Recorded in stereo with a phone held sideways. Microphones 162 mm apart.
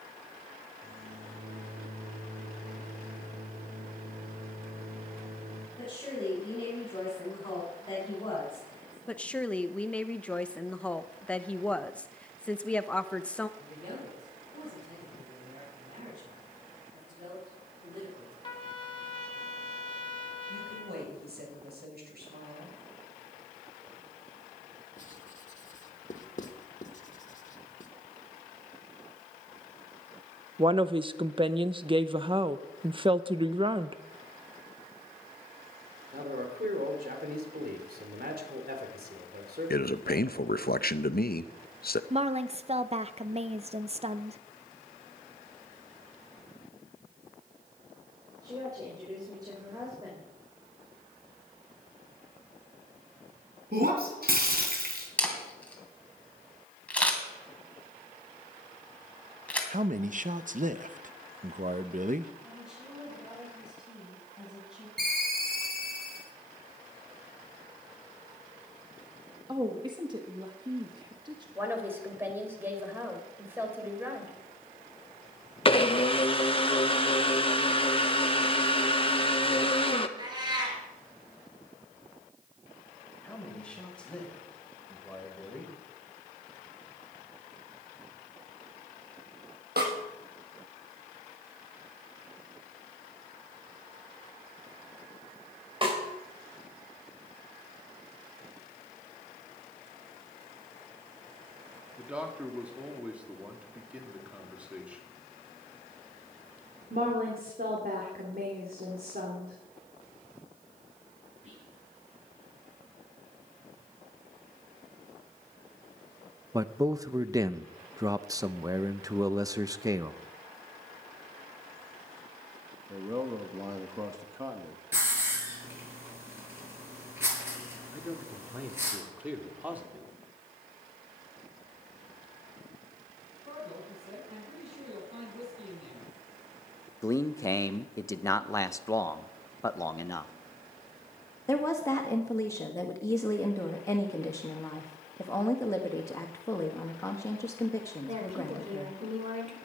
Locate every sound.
0.8 s a microwave: 60° right (ahead or behind), 3.5 m
5.8 s a woman speaking: 30° left (ahead or behind), 4.5 m
9.1 s a woman speaking: 10° left (ahead or behind), 0.6 m
13.6 s a man speaking: 50° right (ahead or behind), 7.5 m
18.4 s a trumpet: 30° left (ahead or behind), 2 m
20.5 s a woman speaking: 80° right, 6 m
25.0 s writing: 50° left (ahead or behind), 1.3 m
30.6 s a woman speaking: 30° right (ahead or behind), 0.6 m
36.1 s a man speaking: 70° right (ahead or behind), 3 m
39.7 s a man speaking: 70° left (ahead or behind), 0.5 m
42.1 s a woman speaking: 40° right (ahead or behind), 0.7 m
48.4 s a woman speaking: 25° right (ahead or behind), 4 m
53.7 s breaking glass: 70° right (ahead or behind), 3 m
55.2 s a camera shutter: 10° left (ahead or behind), 3 m
59.7 s a man speaking: 55° right (ahead or behind), 0.6 m
62.4 s a woman speaking: 5° right (ahead or behind), 6.5 m
65.0 s a ringtone: 70° right (ahead or behind), 5 m
69.5 s a woman speaking: 25° right (ahead or behind), 1.5 m
71.5 s a woman speaking: 15° right (ahead or behind), 3.5 m
75.7 s a blender: 35° left (ahead or behind), 0.9 m
80.2 s a cat meowing: 25° right (ahead or behind), 4 m
83.2 s a man speaking: 5° left (ahead or behind), 4.5 m
89.8 s a snare drum: 80° right, 5 m
95.8 s a snare drum: 30° right (ahead or behind), 4.5 m
102.0 s a man speaking: 10° right (ahead or behind), 2 m
106.9 s a woman speaking: 65° right (ahead or behind), 3 m
111.4 s whispering: 45° right (ahead or behind), 8 m
116.5 s a man speaking: 20° right (ahead or behind), 0.6 m
122.9 s a man speaking: 20° right (ahead or behind), 1.4 m
124.9 s a hiss: 15° right (ahead or behind), 6.5 m
127.9 s a man speaking: 10° right (ahead or behind), 1.9 m
133.4 s a man speaking: 45° right (ahead or behind), 8.5 m
137.0 s a man speaking: 20° left (ahead or behind), 0.6 m
141.5 s a woman speaking: 20° left (ahead or behind), 1.2 m
148.1 s a woman speaking: 45° right (ahead or behind), 4 m